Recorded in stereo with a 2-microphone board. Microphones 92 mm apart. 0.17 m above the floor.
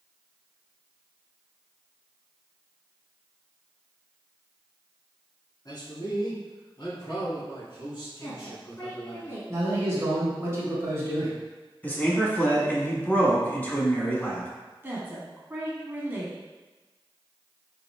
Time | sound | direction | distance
5.7 | a man speaking | 45° left (ahead or behind) | 1.8 m
8.2 | a woman speaking | 30° left (ahead or behind) | 1.3 m
9.5 | a man speaking | 30° right (ahead or behind) | 1.6 m
11.8 | a man speaking | 20° left (ahead or behind) | 1.1 m
14.8 | a woman speaking | 25° right (ahead or behind) | 1.1 m